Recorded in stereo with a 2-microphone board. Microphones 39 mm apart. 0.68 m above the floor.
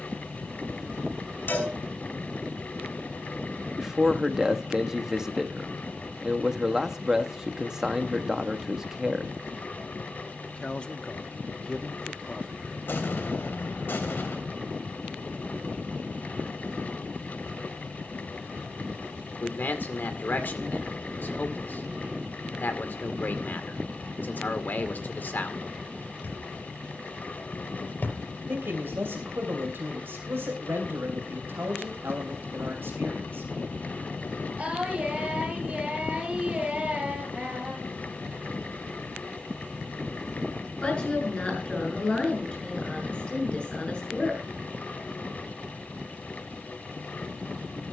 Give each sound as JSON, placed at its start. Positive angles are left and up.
{"t": 1.5, "sound": "a cowbell", "side_deg": 55, "distance_m": 5.0}
{"t": 3.8, "sound": "a man speaking", "side_deg": -15, "distance_m": 1.1}
{"t": 10.4, "sound": "a man speaking", "side_deg": 30, "distance_m": 0.9}
{"t": 12.9, "sound": "an explosion", "side_deg": 75, "distance_m": 2.5}
{"t": 19.4, "sound": "a man speaking", "side_deg": 60, "distance_m": 2.0}
{"t": 26.2, "sound": "a thud", "side_deg": 50, "distance_m": 4.5}
{"t": 28.5, "sound": "a man speaking", "side_deg": -75, "distance_m": 2.5}
{"t": 34.6, "sound": "singing", "side_deg": -35, "distance_m": 9.5}
{"t": 40.8, "sound": "a woman speaking", "side_deg": 30, "distance_m": 7.0}